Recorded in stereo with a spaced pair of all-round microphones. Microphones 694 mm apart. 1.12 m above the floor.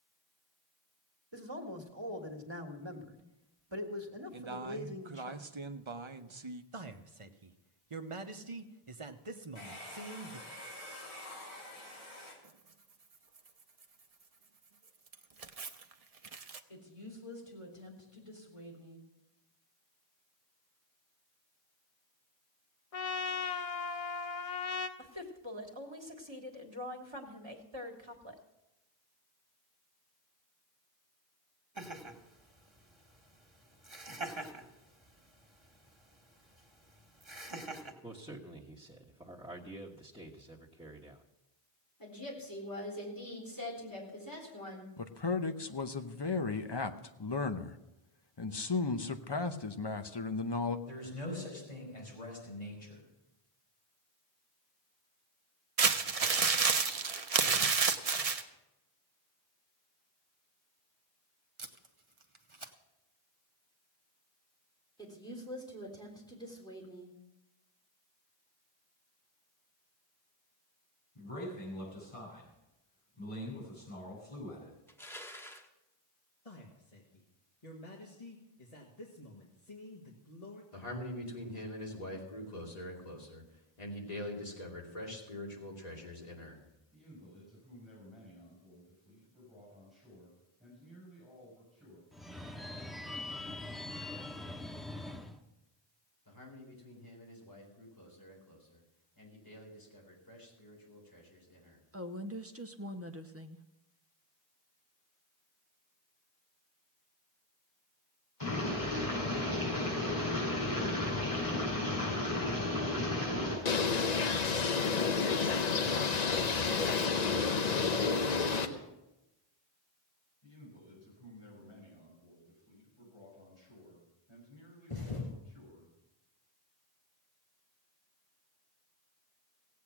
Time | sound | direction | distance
1.3 | a man speaking | 40° right (ahead or behind) | 1.6 m
4.3 | a man speaking | 45° right (ahead or behind) | 0.8 m
6.7 | a man speaking | 50° right (ahead or behind) | 1.0 m
9.6 | a hair dryer | 60° left (ahead or behind) | 3.5 m
12.4 | tearing paper | 65° right (ahead or behind) | 0.8 m
16.7 | a woman speaking | 50° left (ahead or behind) | 4 m
22.9 | a trumpet | 60° left (ahead or behind) | 0.9 m
25.0 | a woman speaking | 40° right (ahead or behind) | 1.7 m
31.8 | laughter | 45° right (ahead or behind) | 1.7 m
38.0 | a man speaking | 10° right (ahead or behind) | 1.3 m
42.0 | a woman speaking | 30° left (ahead or behind) | 4 m
45.0 | a man speaking | 40° left (ahead or behind) | 0.9 m
50.9 | a man speaking | 80° left | 5 m
55.8 | crumpling | 60° right (ahead or behind) | 0.8 m
61.6 | tape being pulled | 45° right (ahead or behind) | 1.0 m
65.0 | a woman speaking | 5° left (ahead or behind) | 3.5 m
71.2 | a man speaking | 50° left (ahead or behind) | 7.5 m
74.9 | crushing | 5° left (ahead or behind) | 1.1 m
76.5 | a man speaking | 65° left (ahead or behind) | 2 m
80.7 | a man speaking | 80° left | 3 m
86.9 | a man speaking | centre (ahead or behind) | 6 m
92.1 | a phone ringing | centre (ahead or behind) | 0.9 m
96.2 | a man speaking | 30° left (ahead or behind) | 4 m
101.9 | a woman speaking | 20° right (ahead or behind) | 0.8 m
108.4 | boiling | 55° left (ahead or behind) | 7 m
113.7 | a bird | 85° left | 1.0 m
120.4 | a man speaking | 40° left (ahead or behind) | 6.5 m
124.9 | a thud | 50° left (ahead or behind) | 3.5 m